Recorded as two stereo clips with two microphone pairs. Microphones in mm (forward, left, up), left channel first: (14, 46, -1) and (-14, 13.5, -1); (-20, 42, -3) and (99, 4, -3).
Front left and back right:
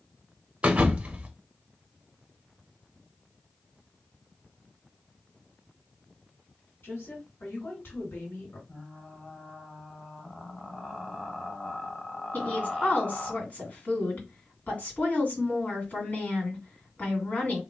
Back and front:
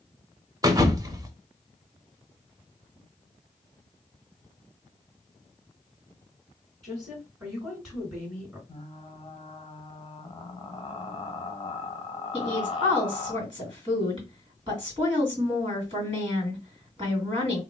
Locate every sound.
0.6 s a thud: 70° right, 0.6 m
6.8 s a woman speaking: 45° left, 2 m
8.7 s frying: 125° left, 1.1 m
12.3 s a woman speaking: 10° left, 2.5 m